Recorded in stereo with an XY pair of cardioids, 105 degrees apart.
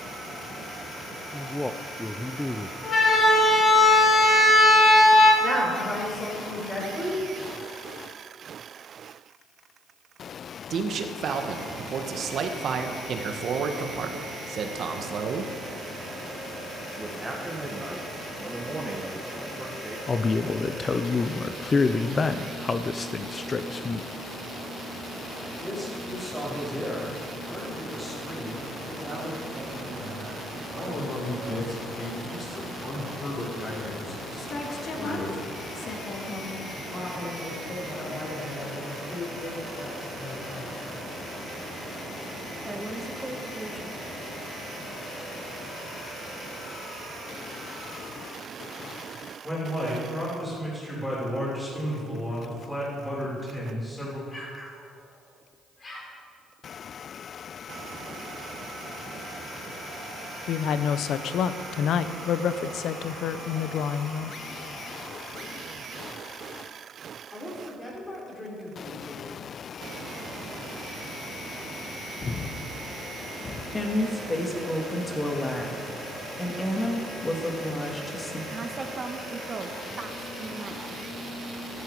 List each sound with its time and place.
1.3 s a man speaking: 10° left, 0.7 m
2.8 s a siren: 45° left, 4.5 m
5.4 s a woman speaking: 15° left, 6.5 m
10.7 s a man speaking: 55° right, 1.5 m
17.0 s a man speaking: 10° right, 1.8 m
20.1 s a man speaking: 35° left, 0.6 m
25.4 s a man speaking: 10° left, 4.5 m
28.9 s a man speaking: 20° right, 3.5 m
30.8 s a man speaking: 40° left, 4.5 m
34.4 s a woman speaking: 55° left, 2 m
36.8 s a man speaking: 35° left, 6.5 m
42.6 s a woman speaking: 10° right, 1.7 m
49.4 s a man speaking: 5° left, 6 m
54.3 s an explosion: 30° left, 5 m
60.5 s a woman speaking: 70° left, 0.7 m
67.3 s a woman speaking: 20° left, 5 m
72.2 s breathing: 40° left, 1.3 m
73.7 s a woman speaking: 20° left, 2 m
78.5 s a woman speaking: 35° right, 1.3 m